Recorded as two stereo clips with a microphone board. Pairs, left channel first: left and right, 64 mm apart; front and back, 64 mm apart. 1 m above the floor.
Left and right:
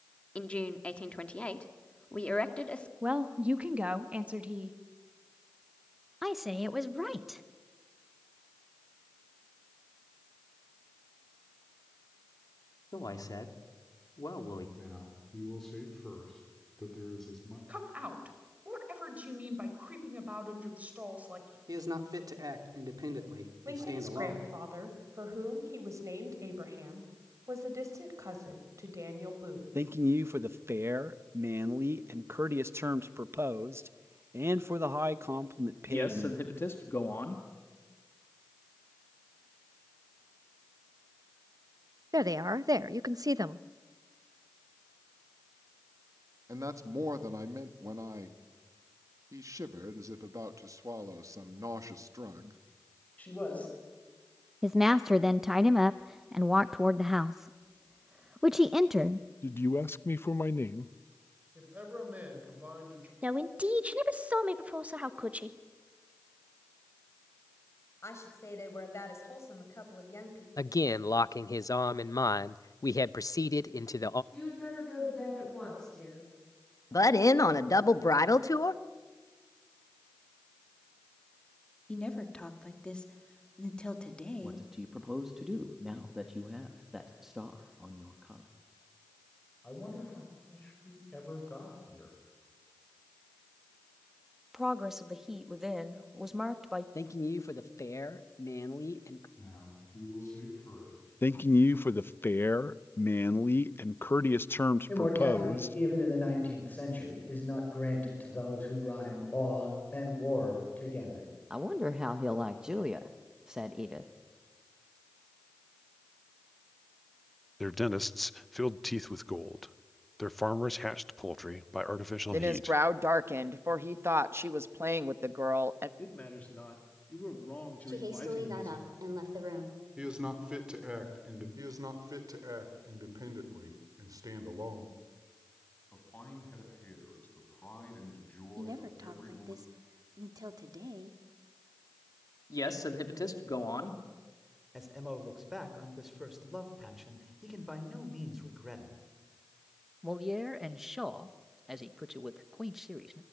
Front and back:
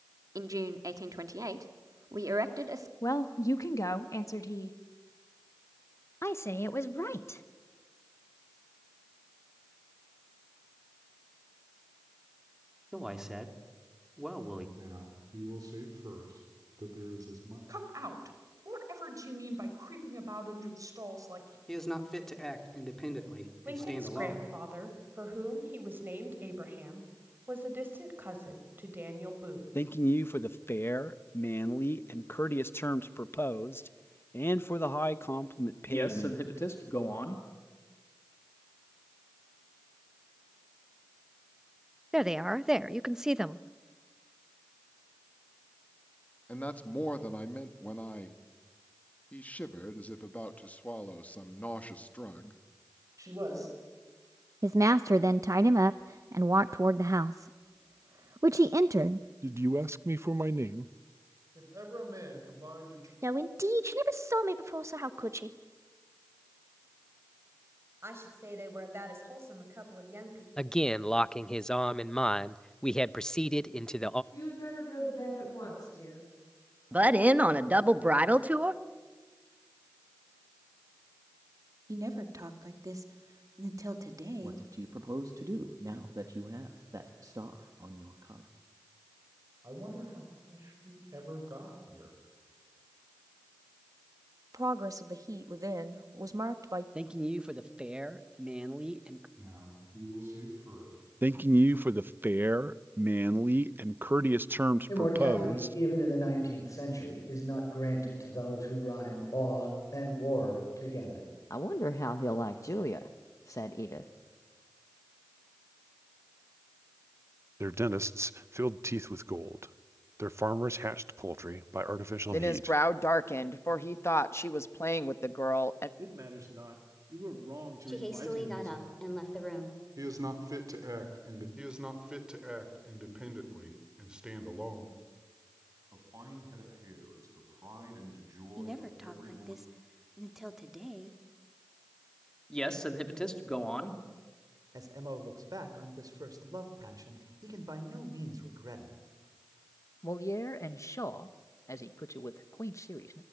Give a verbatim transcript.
In June eighteen twenty-eight, we erected a. Well, you can go, answered he. I say it was right. So I said, well, Willie. Now, you will say first that there is as much. Come out! Whatever do you mean by creeping about under the stalls like. He is not fit to act independently. Lincoln's grandfather, for whom he was named Abraham, was a distant cousin to Daniel Boone. Thanking you for the fair, manly, and courteous terms proposed, and for the high compliment paid. Yes, said the hypnotist. Go on. There they are. There, you can see them. And that's more than I meant when I... He shivered as if about to swallow some nauseous drug. She was. His master then tied him up and walked toward the house, which he entered. Did you ask me for my name? If ever a man combined... No, indeed, she never saw me before, so how could she? I should say they were about as wholesome a couple of young people. Again, locking his arm in mine, we had proceeded into the... You'd better go to bed at once, dear. Butt in on a double bridal tour? He never talked like this until today. What do you propose to do now that you have that star on your card? I wonder how she ever got here. Progress of the heat within was marked by thanking you for the fair, manly, and now you will say first. Thanking you for the fair, manly, and courteous terms proposed. Even in the nineteenth century, is not granted to those who rhyme law and war together. I wonder how he'll like Julia, said Edith. Their dentists filled teeth with gold. Their farmers hatched poultry by artificial heat. Then his brow darkened, for he thought she was playing with the girl. And it matters not. You were wrong to invite him. He hastily got up and left the room. He is not fit to act, and he is not fit to act independently and stand alone. A fine head of hair is the pride and joy. He never talked like this until today. Yes, said the hypnotist. Go on. As Emma looks back on this first love passion, he can by no means regret it. Molière and Shaw, as he puts it with quaint seriousness,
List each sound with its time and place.
0.3 s a woman speaking: 160° left, 1.9 m
3.0 s a woman speaking: 20° right, 1.5 m
6.2 s a woman speaking: 5° right, 1.0 m
12.9 s a man speaking: 100° left, 2.5 m
14.8 s a man speaking: 175° left, 4 m
17.7 s a woman speaking: 155° right, 4.5 m
21.7 s a man speaking: 85° right, 3 m
23.6 s a woman speaking: 125° right, 5 m
29.8 s a man speaking: 45° right, 0.9 m
35.9 s a man speaking: 40° left, 1.7 m
42.1 s a woman speaking: 100° right, 0.6 m
46.5 s a man speaking: 65° right, 1.7 m
53.2 s a man speaking: 155° left, 6.5 m
54.6 s a woman speaking: 175° right, 0.5 m
59.4 s a man speaking: 140° left, 0.5 m
61.5 s a man speaking: 155° right, 5.5 m
63.2 s a woman speaking: 155° right, 1.4 m
68.0 s a woman speaking: 130° left, 5.5 m
70.6 s a man speaking: 80° left, 0.6 m
74.3 s a woman speaking: 10° left, 10 m
76.9 s a woman speaking: 115° left, 1.0 m
81.9 s a woman speaking: 165° left, 2.5 m
84.4 s a man speaking: 175° right, 1.7 m
89.6 s a man speaking: 165° left, 6 m
94.5 s a woman speaking: 175° right, 1.7 m
97.0 s a man speaking: 105° left, 1.2 m
99.4 s a man speaking: 135° left, 9.5 m
101.2 s a man speaking: 135° left, 0.5 m
104.9 s a man speaking: 30° left, 5.5 m
111.5 s a woman speaking: 15° right, 1.0 m
117.6 s a man speaking: 175° left, 0.7 m
122.3 s a woman speaking: 45° right, 1.0 m
126.0 s a man speaking: 155° left, 3 m
127.9 s a woman speaking: 85° right, 4.5 m
130.0 s a man speaking: 165° right, 3 m
131.6 s a man speaking: 105° right, 3.5 m
135.9 s a man speaking: 150° left, 6.5 m
138.6 s a woman speaking: 95° right, 2.0 m
142.5 s a man speaking: 80° left, 2.5 m
144.7 s a man speaking: 175° right, 3.5 m
150.0 s a man speaking: 5° right, 1.3 m